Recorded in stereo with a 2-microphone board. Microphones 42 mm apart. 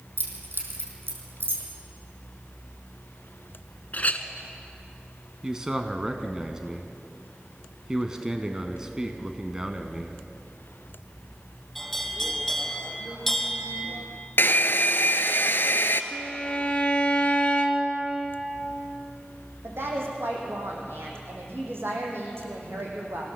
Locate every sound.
0.2 s keys jangling: 60° right (ahead or behind), 3.5 m; by 1.6 s 70° right (ahead or behind), 5.5 m
3.9 s a clink: 40° left (ahead or behind), 1.3 m
5.4 s a man speaking: 15° right (ahead or behind), 1.3 m
11.8 s a bell: 5° left (ahead or behind), 4 m
14.4 s a hair dryer: 60° left (ahead or behind), 1.1 m
16.1 s a violin: 25° left (ahead or behind), 2.5 m
19.6 s a woman speaking: 70° right (ahead or behind), 6 m